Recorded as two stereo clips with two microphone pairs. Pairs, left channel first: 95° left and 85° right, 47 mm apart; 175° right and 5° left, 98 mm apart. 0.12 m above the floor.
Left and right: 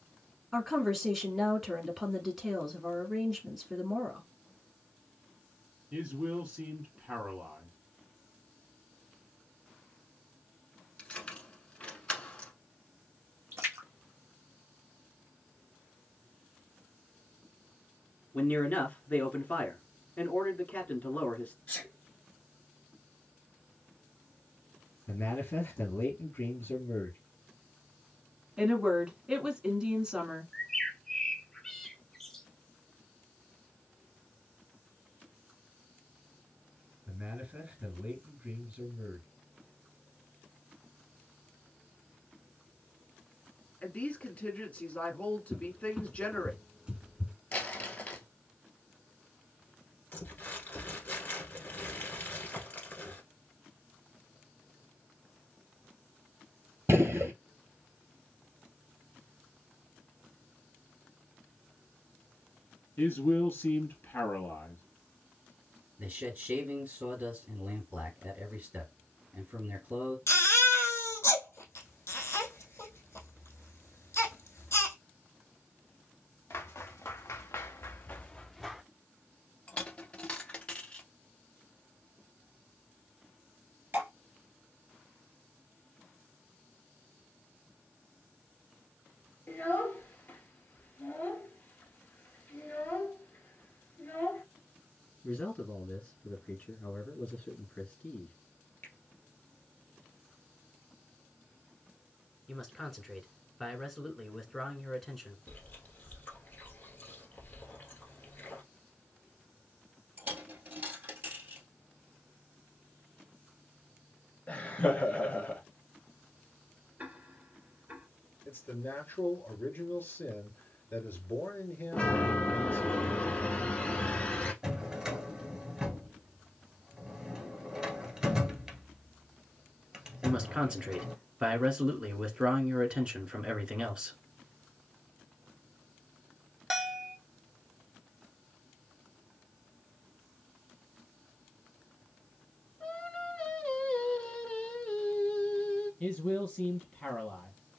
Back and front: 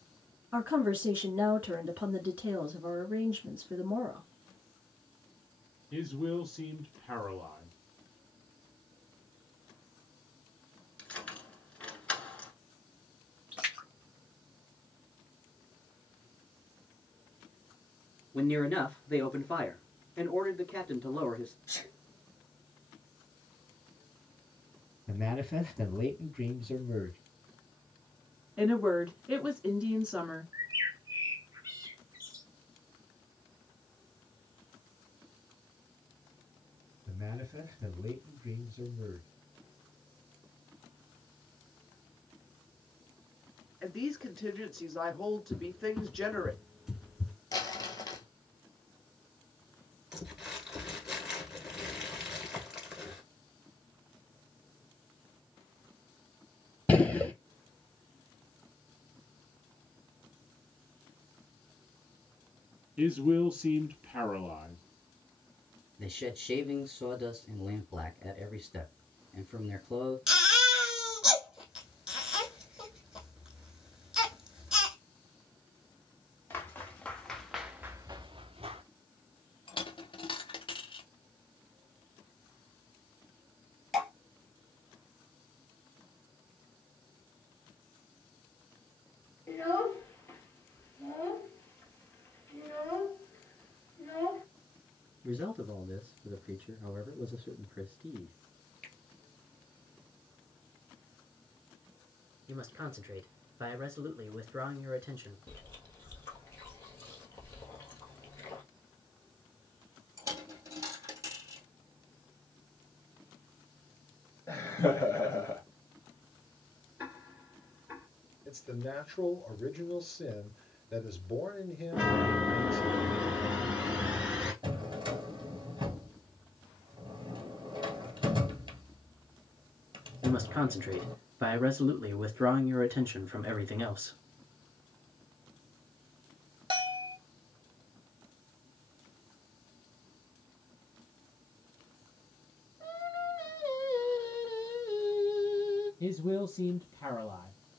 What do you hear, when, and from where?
0.5 s a woman speaking: 10° right, 1.1 m
5.9 s a man speaking: 85° right, 1.3 m
11.0 s keys jangling: 125° left, 1.1 m
13.5 s a splash: 75° right, 1.3 m
18.3 s a man speaking: 115° left, 1.5 m
21.7 s a sneeze: 140° left, 2 m
25.1 s a man speaking: 95° left, 2.5 m
28.6 s a woman speaking: 60° right, 1.3 m
30.5 s a bird: 20° left, 0.9 m
37.1 s a man speaking: 45° right, 2.5 m
43.8 s a woman speaking: 100° left, 1.3 m
45.5 s a cupboard door: 80° right, 0.7 m
47.5 s crumpling: 145° left, 0.8 m
50.1 s crumpling: 90° left, 1.5 m
56.9 s a gunshot: 105° right, 0.6 m
63.0 s a man speaking: 80° left, 1.9 m
66.0 s a man speaking: 85° right, 2.5 m
70.3 s a baby crying: 90° left, 2 m
76.5 s footsteps: 115° left, 1.4 m; by 78.8 s 5° right, 0.7 m
79.7 s a dropped coin: 160° left, 0.6 m
83.9 s dripping: 90° right, 2 m
89.5 s a child speaking: 125° left, 1.3 m
95.2 s a man speaking: 65° left, 1.7 m
98.8 s a finger snap: 105° left, 1.5 m
102.5 s a man speaking: 10° left, 1.2 m
105.5 s chewing: 130° left, 1.5 m
110.2 s a dropped coin: 50° right, 1.5 m
114.5 s laughter: 135° left, 1.8 m
117.0 s ticking: 60° right, 2 m
118.5 s a man speaking: 90° left, 2 m
121.9 s a chime: 75° left, 1.1 m
124.6 s a drawer: 15° right, 1.1 m
130.2 s a man speaking: 40° right, 1.2 m
136.7 s a bell: 5° right, 0.5 m
142.8 s singing: 150° left, 1.0 m
146.0 s a man speaking: 150° left, 1.7 m